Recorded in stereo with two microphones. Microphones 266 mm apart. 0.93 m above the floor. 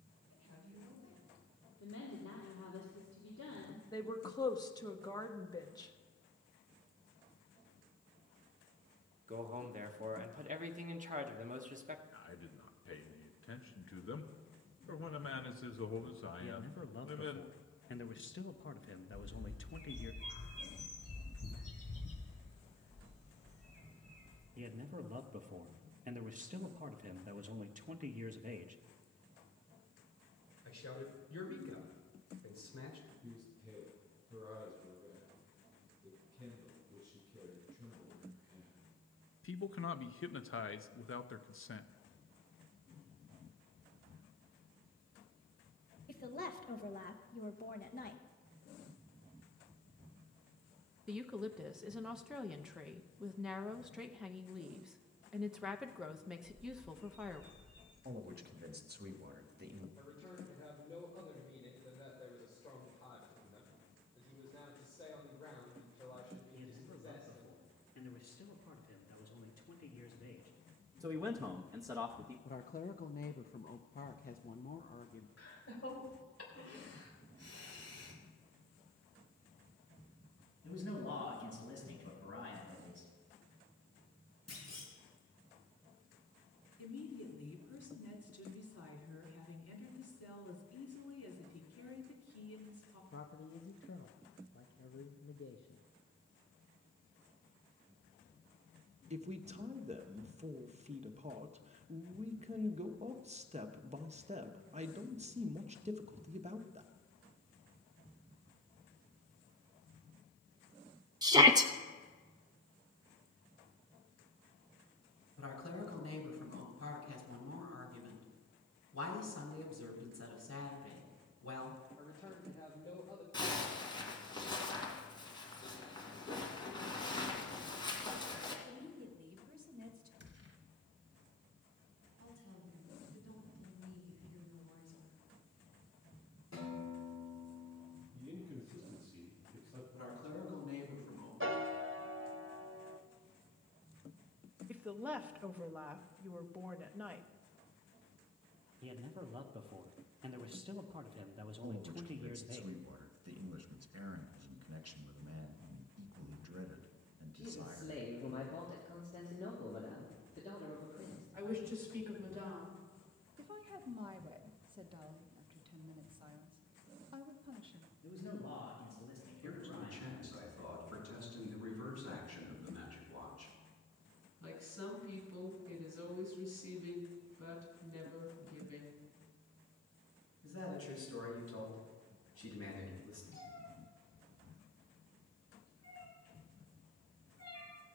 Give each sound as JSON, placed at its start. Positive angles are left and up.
{"t": 0.3, "sound": "a woman speaking", "side_deg": 80, "distance_m": 3.5}
{"t": 1.7, "sound": "a woman speaking", "side_deg": 75, "distance_m": 2.5}
{"t": 3.9, "sound": "a woman speaking", "side_deg": 15, "distance_m": 1.0}
{"t": 9.3, "sound": "a man speaking", "side_deg": -30, "distance_m": 0.9}
{"t": 12.1, "sound": "a man speaking", "side_deg": 50, "distance_m": 1.0}
{"t": 16.4, "sound": "a man speaking", "side_deg": 45, "distance_m": 0.8}
{"t": 19.1, "sound": "a bird", "side_deg": 25, "distance_m": 2.5}
{"t": 24.6, "sound": "a man speaking", "side_deg": -30, "distance_m": 0.7}
{"t": 30.6, "sound": "a man speaking", "side_deg": 85, "distance_m": 3.5}
{"t": 33.2, "sound": "a man speaking", "side_deg": -15, "distance_m": 4.0}
{"t": 39.4, "sound": "a man speaking", "side_deg": 50, "distance_m": 0.6}
{"t": 46.1, "sound": "a woman speaking", "side_deg": 35, "distance_m": 0.9}
{"t": 51.1, "sound": "a woman speaking", "side_deg": 0, "distance_m": 0.7}
{"t": 56.4, "sound": "a bird", "side_deg": 30, "distance_m": 7.0}
{"t": 58.0, "sound": "a man speaking", "side_deg": -35, "distance_m": 1.3}
{"t": 60.0, "sound": "a man speaking", "side_deg": 15, "distance_m": 2.5}
{"t": 66.5, "sound": "a man speaking", "side_deg": 70, "distance_m": 1.9}
{"t": 71.0, "sound": "a man speaking", "side_deg": -15, "distance_m": 0.7}
{"t": 72.5, "sound": "a woman speaking", "side_deg": 35, "distance_m": 0.5}
{"t": 75.4, "sound": "laughter", "side_deg": 60, "distance_m": 3.5}
{"t": 80.6, "sound": "a man speaking", "side_deg": 60, "distance_m": 6.0}
{"t": 84.5, "sound": "a clunk", "side_deg": 70, "distance_m": 4.5}
{"t": 86.8, "sound": "a woman speaking", "side_deg": 65, "distance_m": 2.5}
{"t": 93.1, "sound": "a man speaking", "side_deg": 50, "distance_m": 0.7}
{"t": 99.1, "sound": "a man speaking", "side_deg": -25, "distance_m": 0.9}
{"t": 111.2, "sound": "a shout", "side_deg": -15, "distance_m": 0.5}
{"t": 115.4, "sound": "a woman speaking", "side_deg": 75, "distance_m": 3.0}
{"t": 122.0, "sound": "a man speaking", "side_deg": 20, "distance_m": 1.6}
{"t": 123.3, "sound": "a zipper", "side_deg": 15, "distance_m": 2.0}
{"t": 128.7, "sound": "a woman speaking", "side_deg": -30, "distance_m": 1.5}
{"t": 130.2, "sound": "a gunshot", "side_deg": -45, "distance_m": 1.1}
{"t": 132.2, "sound": "a woman speaking", "side_deg": 65, "distance_m": 5.0}
{"t": 136.5, "sound": "a guitar", "side_deg": 80, "distance_m": 3.0}
{"t": 138.1, "sound": "a man speaking", "side_deg": -20, "distance_m": 2.5}
{"t": 139.9, "sound": "a woman speaking", "side_deg": 65, "distance_m": 5.5}
{"t": 141.4, "sound": "a piano", "side_deg": -50, "distance_m": 0.6}
{"t": 144.7, "sound": "a woman speaking", "side_deg": -5, "distance_m": 0.8}
{"t": 148.8, "sound": "a man speaking", "side_deg": -20, "distance_m": 0.9}
{"t": 151.6, "sound": "a man speaking", "side_deg": -65, "distance_m": 0.9}
{"t": 157.3, "sound": "a man speaking", "side_deg": 30, "distance_m": 1.9}
{"t": 161.3, "sound": "a woman speaking", "side_deg": -10, "distance_m": 4.0}
{"t": 163.4, "sound": "a woman speaking", "side_deg": -20, "distance_m": 0.9}
{"t": 168.0, "sound": "a man speaking", "side_deg": 75, "distance_m": 1.8}
{"t": 169.4, "sound": "a man speaking", "side_deg": 65, "distance_m": 5.5}
{"t": 174.4, "sound": "a woman speaking", "side_deg": 85, "distance_m": 5.0}
{"t": 180.4, "sound": "a man speaking", "side_deg": 65, "distance_m": 6.0}
{"t": 183.3, "sound": "a cat meowing", "side_deg": 85, "distance_m": 6.0}